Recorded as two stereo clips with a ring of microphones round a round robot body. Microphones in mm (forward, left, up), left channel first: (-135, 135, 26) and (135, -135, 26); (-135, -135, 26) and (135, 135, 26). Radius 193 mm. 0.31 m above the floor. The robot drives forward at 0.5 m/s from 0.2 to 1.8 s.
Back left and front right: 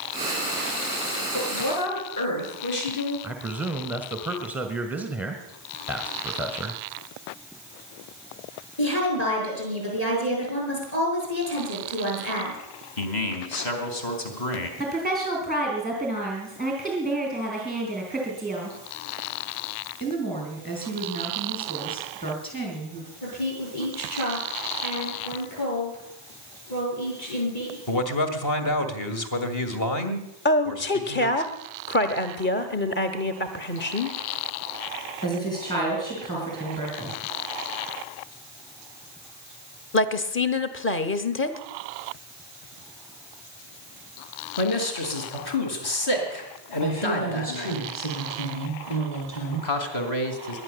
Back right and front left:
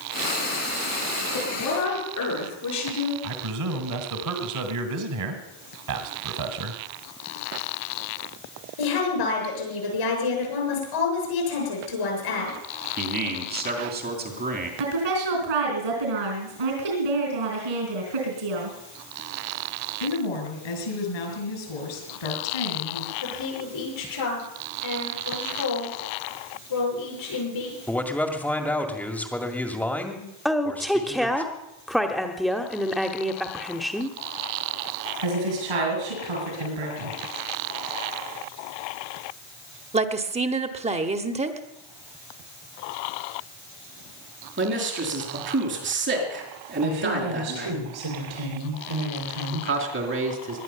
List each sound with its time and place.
1.3 s a woman speaking: straight behind, 6 m
3.2 s a man speaking: 40° left, 1.6 m
8.8 s a woman speaking: 165° right, 7 m
13.0 s a man speaking: 110° left, 3.5 m
14.8 s a woman speaking: 45° left, 3.5 m
20.0 s a woman speaking: 150° right, 6 m
23.2 s a woman speaking: 175° right, 9.5 m
27.9 s a man speaking: 140° left, 2 m
30.4 s a woman speaking: 135° left, 1.0 m
35.2 s a woman speaking: 55° left, 6.5 m
39.9 s a woman speaking: 105° left, 1.1 m
44.6 s a man speaking: 105° left, 4 m
46.8 s a woman speaking: 75° left, 7.5 m
49.5 s a man speaking: 105° left, 2.5 m